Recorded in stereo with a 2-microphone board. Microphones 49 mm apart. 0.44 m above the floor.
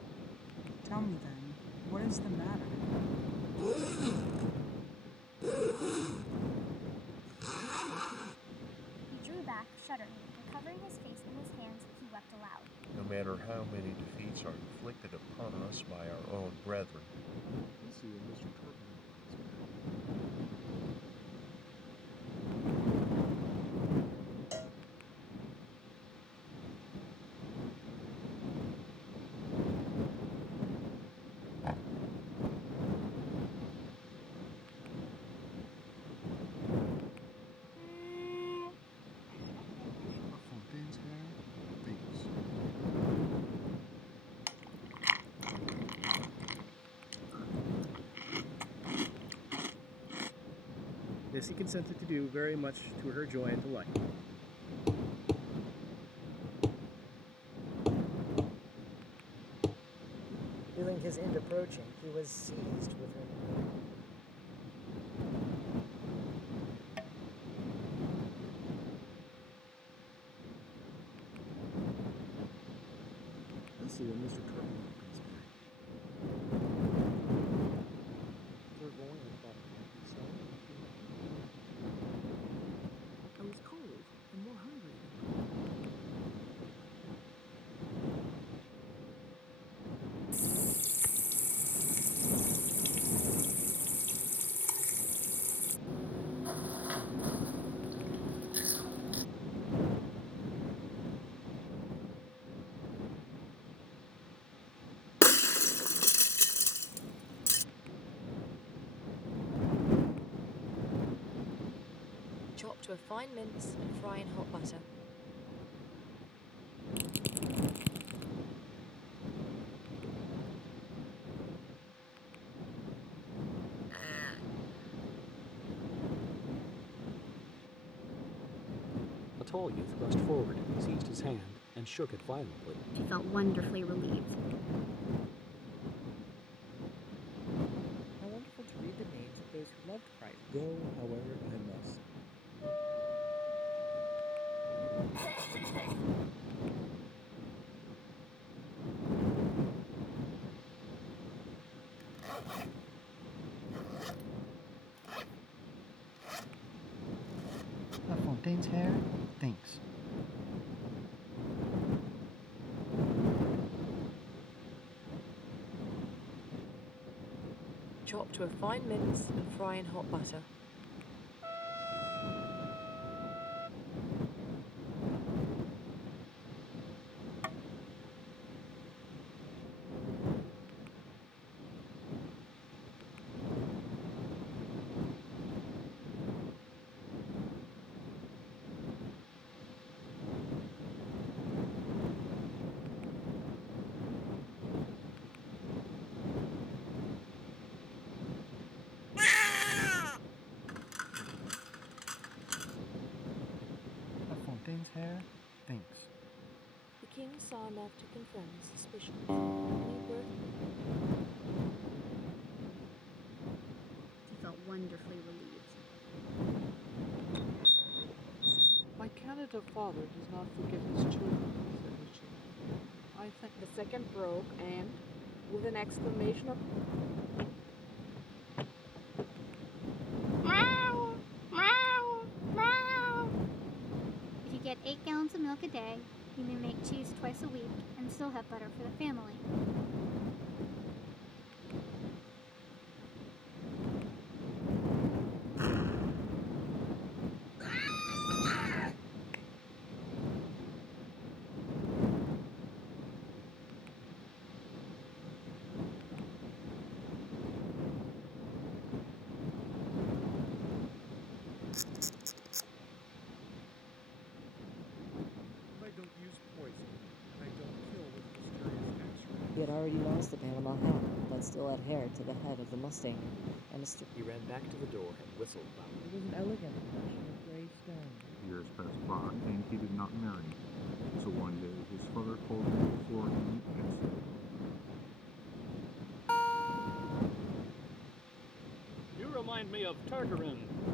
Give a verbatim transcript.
Tell me then, what is the matter? He drew back, shuddering, and covering his face in his hands, he wept aloud. No matter how many defeats are inflicted upon us by our own brethren. Let's see what Mister Carpenter is This he consented to do, very much to her joy and delight. Feeling his end approaching, he was seized with her. Let's see what Mister Carpenter comes back. We're going with that. So. I was cold and more hungry. Chop to a fine mince and fry in hot butter. A tall youth rushed forward, seized his hand, and shook it violently. She felt wonderfully relieved. How wonderful to read the names of those who loved Christ. Go, however, I must. La Fontaine's hair thinks. Chop to a fine mince and fry in hot butter. Hair thinks. The king saw enough to confirm his suspicions. He felt wonderfly relieved. My Canada father does not forget his children, said Richard. I think the second broke, and with an exclamation of get eight gallons of milk a day, you may make cheese twice a week, and still have butter for the family. He had already lost the Panama hat, but still adhered to the head of the Mustanger, and Mister He ran back to the door and whistled loudly. It was an elegant impression of gray stone. Years passed by, and he did not marry. So one day, his father called him before him and said, "You remind me of Tartarin.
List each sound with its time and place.
0.8 s a woman speaking: 65° left (ahead or behind)
3.6 s a zipper: 5° left (ahead or behind)
9.1 s a woman speaking: 65° right (ahead or behind)
13.0 s a man speaking: 40° right (ahead or behind)
17.8 s a man speaking: 15° left (ahead or behind)
24.5 s a cowbell: 75° right (ahead or behind)
31.6 s knocking: 5° left (ahead or behind)
37.8 s a shout: 40° left (ahead or behind)
40.3 s a man speaking: 10° left (ahead or behind)
44.5 s chewing: 55° right (ahead or behind)
51.3 s a man speaking: 75° right (ahead or behind)
54.0 s a thud: 10° right (ahead or behind)
60.8 s a man speaking: 55° right (ahead or behind)
67.0 s tapping: 20° right (ahead or behind)
73.8 s a man speaking: 75° right (ahead or behind)
78.8 s a man speaking: 85° right
83.4 s a woman speaking: 65° right (ahead or behind)
90.3 s a running tap: 50° left (ahead or behind)
95.9 s chewing: 35° right (ahead or behind)
105.2 s breaking glass: 70° left (ahead or behind)
112.6 s a woman speaking: 5° left (ahead or behind)
117.0 s crushing: 45° right (ahead or behind)
123.9 s a squeak: 35° left (ahead or behind)
129.4 s a man speaking: 5° right (ahead or behind)
132.9 s a woman speaking: 40° left (ahead or behind)
138.2 s a man speaking: 45° left (ahead or behind)
140.5 s a man speaking: 70° right (ahead or behind)
142.6 s a flute: 70° left (ahead or behind)
145.1 s a cough: 45° left (ahead or behind)
152.0 s a zipper: centre (ahead or behind)
158.1 s a man speaking: 25° right (ahead or behind)
168.1 s a woman speaking: 40° left (ahead or behind)
171.4 s a trumpet: 75° right (ahead or behind)
177.4 s tapping: 50° right (ahead or behind)
199.2 s a baby crying: 5° left (ahead or behind)
200.7 s a dropped coin: 10° right (ahead or behind)
204.3 s a man speaking: 40° left (ahead or behind)
207.0 s a woman speaking: 30° right (ahead or behind)
209.3 s a guitar: 30° right (ahead or behind)
214.3 s a woman speaking: 65° right (ahead or behind)
217.3 s a fire alarm: 45° right (ahead or behind)
219.0 s a woman speaking: 25° right (ahead or behind)
223.6 s a woman speaking: 35° left (ahead or behind)
227.4 s a thud: 40° left (ahead or behind)
230.4 s a cat meowing: 20° left (ahead or behind)
234.4 s a woman speaking: 15° right (ahead or behind)
245.6 s an explosion: 65° right (ahead or behind)
247.6 s a scream: 10° left (ahead or behind)
249.3 s a clap: 55° left (ahead or behind)
261.7 s a camera shutter: 85° right
265.8 s a man speaking: 40° right (ahead or behind)
269.6 s a man speaking: 80° left
274.1 s a man speaking: 30° right (ahead or behind)
276.0 s a woman speaking: 35° left (ahead or behind)
278.4 s a man speaking: 50° left (ahead or behind)
286.3 s a guitar: 35° left (ahead or behind)
289.2 s a man speaking: 25° left (ahead or behind)